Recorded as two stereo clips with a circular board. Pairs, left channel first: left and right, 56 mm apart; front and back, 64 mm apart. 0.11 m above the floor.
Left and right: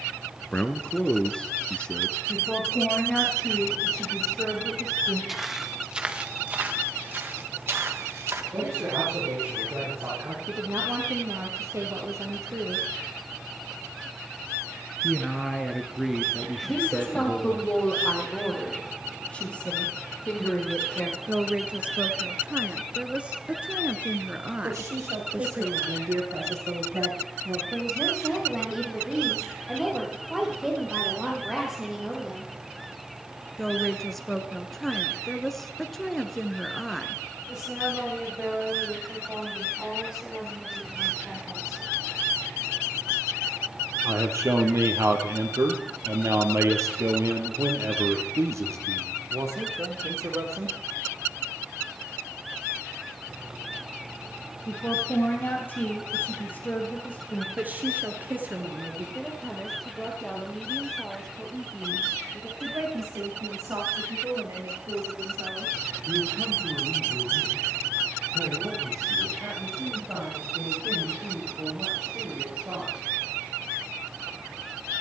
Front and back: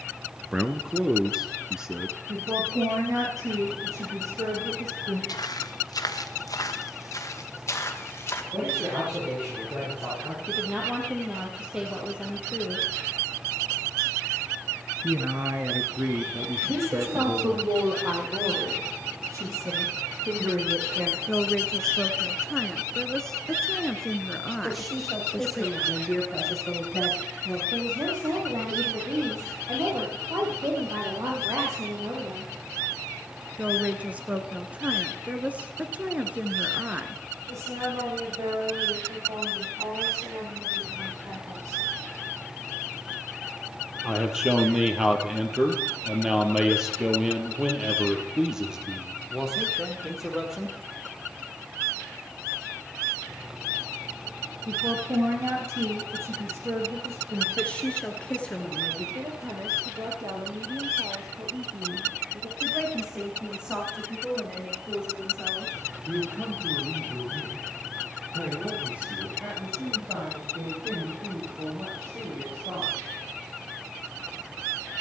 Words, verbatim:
Brown clothes, he said. Before pouring out tea, it should be stirred with a spoon. What is your observation regarding Buckhart? He did not want the North to say what was untrue. He and I had agreed that we should set the rule. This is not the rule I ordered, she said, fingering it carefully. Though Rachel spoke in triumph, there was a triumph in her eyes. But she felt whispering on the dear precious little pet. Well, there was no showing around even the weeds, and they were quite hidden by the long grass hanging over them. Though Rachel spoke no triumph, there was a triumph in her eye. The ceremony of burial was performed in all ceremonies of my past. I have shown thee how to enter, and thou mayest go in whenever it pleases thee. Was it an interruption? Before pouring out tea, it should be stirred with a spoon. But she shall kiss her mama before tennis, to dark yellow, medium size, potent tea, with a good breaking state, being soft to people when they're fools with themselves. You come to relieve your mood. Pray let me see it. At the same time, it is in the food for much serious thought.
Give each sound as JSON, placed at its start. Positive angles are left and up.
{"t": 0.5, "sound": "a man speaking", "azimuth_deg": 120, "distance_m": 1.1}
{"t": 2.3, "sound": "a woman speaking", "azimuth_deg": 175, "distance_m": 9.0}
{"t": 5.3, "sound": "footsteps", "azimuth_deg": -5, "distance_m": 1.5}
{"t": 8.5, "sound": "a man speaking", "azimuth_deg": -115, "distance_m": 7.5}
{"t": 10.5, "sound": "a woman speaking", "azimuth_deg": -110, "distance_m": 2.5}
{"t": 15.0, "sound": "a man speaking", "azimuth_deg": 180, "distance_m": 1.3}
{"t": 16.6, "sound": "a woman speaking", "azimuth_deg": 155, "distance_m": 4.0}
{"t": 21.3, "sound": "a woman speaking", "azimuth_deg": -75, "distance_m": 1.2}
{"t": 24.6, "sound": "a woman speaking", "azimuth_deg": -90, "distance_m": 6.0}
{"t": 27.7, "sound": "a woman speaking", "azimuth_deg": -170, "distance_m": 3.5}
{"t": 33.6, "sound": "a woman speaking", "azimuth_deg": 170, "distance_m": 1.1}
{"t": 37.5, "sound": "a woman speaking", "azimuth_deg": -165, "distance_m": 8.5}
{"t": 44.0, "sound": "a man speaking", "azimuth_deg": -100, "distance_m": 2.0}
{"t": 49.3, "sound": "a man speaking", "azimuth_deg": -100, "distance_m": 3.0}
{"t": 54.7, "sound": "a woman speaking", "azimuth_deg": 140, "distance_m": 3.5}
{"t": 57.6, "sound": "a woman speaking", "azimuth_deg": -60, "distance_m": 2.0}
{"t": 59.1, "sound": "a woman speaking", "azimuth_deg": 170, "distance_m": 2.5}
{"t": 62.6, "sound": "a woman speaking", "azimuth_deg": -105, "distance_m": 6.5}
{"t": 66.1, "sound": "a man speaking", "azimuth_deg": -110, "distance_m": 6.5}
{"t": 69.4, "sound": "a woman speaking", "azimuth_deg": -135, "distance_m": 7.0}